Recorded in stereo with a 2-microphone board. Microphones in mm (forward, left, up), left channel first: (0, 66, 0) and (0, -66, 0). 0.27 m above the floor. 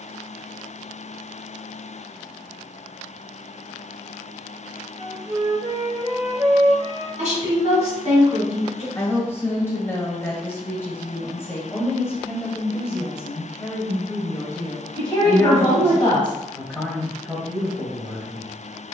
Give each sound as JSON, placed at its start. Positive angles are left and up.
{"t": 5.0, "sound": "a flute", "side_deg": -40, "distance_m": 0.7}
{"t": 7.2, "sound": "a woman speaking", "side_deg": -60, "distance_m": 1.9}
{"t": 8.9, "sound": "a woman speaking", "side_deg": 15, "distance_m": 1.1}
{"t": 11.7, "sound": "a woman speaking", "side_deg": 20, "distance_m": 1.0}
{"t": 15.0, "sound": "a woman speaking", "side_deg": 35, "distance_m": 1.7}
{"t": 16.6, "sound": "a man speaking", "side_deg": 5, "distance_m": 0.9}